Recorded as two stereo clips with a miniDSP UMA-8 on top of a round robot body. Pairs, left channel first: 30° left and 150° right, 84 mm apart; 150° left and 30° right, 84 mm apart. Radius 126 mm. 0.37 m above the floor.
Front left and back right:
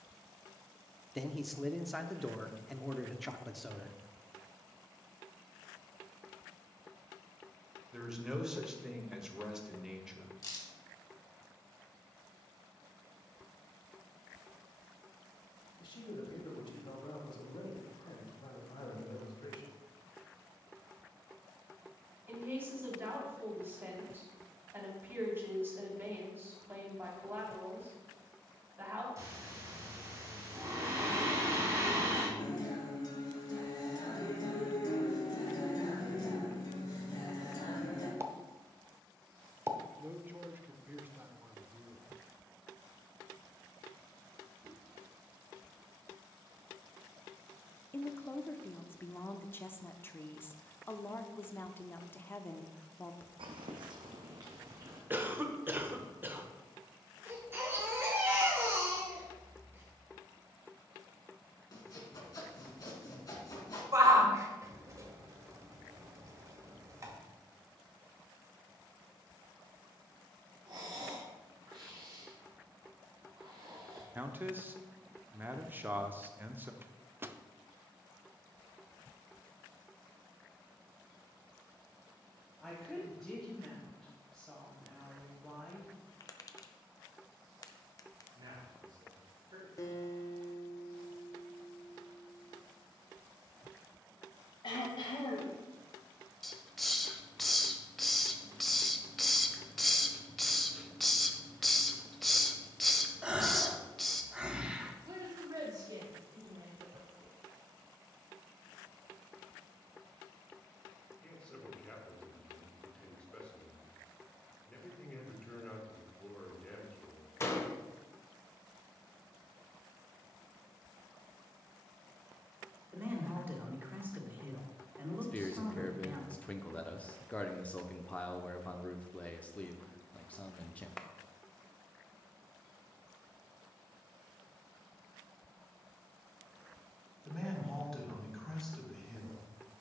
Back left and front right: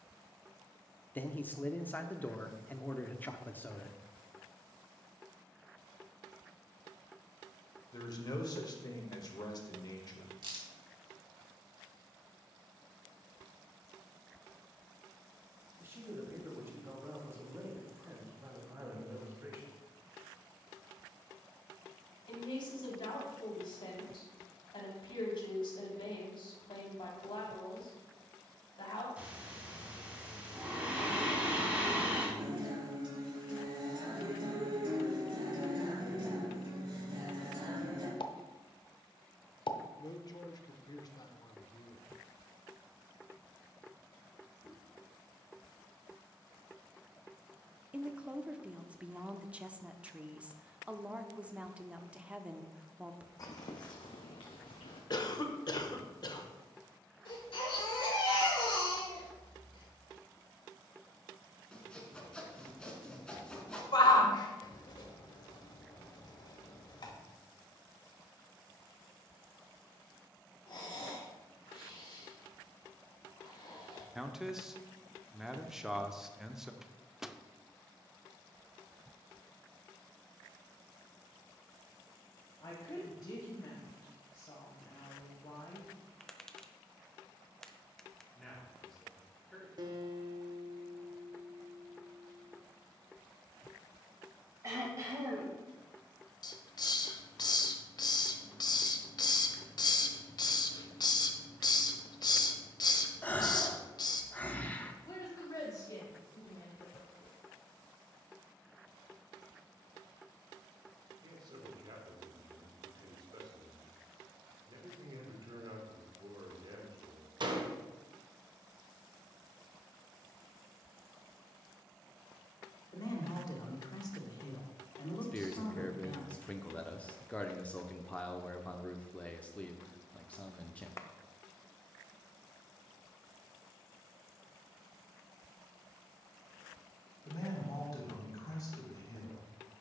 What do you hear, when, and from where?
1.1 s a man speaking: 120° left, 0.9 m
7.9 s a man speaking: 125° left, 1.8 m
10.4 s a crack: 10° right, 2.5 m
15.8 s a man speaking: 30° left, 3 m
22.3 s a woman speaking: 145° left, 3 m
29.2 s breathing: 105° right, 3.5 m
32.4 s a guitar: 5° right, 3.5 m
38.2 s a pop: 155° left, 0.8 m
40.0 s a man speaking: 150° left, 1.2 m
44.6 s a whoosh: 155° right, 3 m
47.9 s a woman speaking: 25° left, 0.9 m
53.4 s footsteps: 160° right, 1.2 m; by 55.0 s 160° left, 2.0 m
55.1 s a cough: 150° left, 1.4 m
57.2 s a baby crying: 145° left, 4.5 m
61.7 s sawing: 70° left, 2.5 m
63.9 s a shout: 170° left, 2 m
70.7 s breathing: straight behind, 4.5 m
74.2 s a man speaking: 110° right, 0.9 m
76.8 s a microwave: 110° right, 0.7 m
82.6 s a woman speaking: 115° left, 2.5 m
86.2 s tapping: 70° left, 1.0 m
88.3 s a man speaking: 120° right, 4.5 m
89.8 s a guitar: 10° right, 1.3 m
94.6 s throat clearing: 20° left, 4.5 m
96.4 s a hiss: 115° left, 1.0 m
103.2 s a gasp: 160° left, 1.2 m
105.0 s a woman speaking: 175° right, 2.5 m
111.2 s a man speaking: 45° right, 3 m
117.4 s a door slam: 25° right, 1.3 m
122.9 s a man speaking: 150° left, 2.5 m
125.2 s a man speaking: 90° left, 0.9 m
131.0 s a clap: 110° left, 0.8 m
137.2 s a man speaking: 115° left, 3.5 m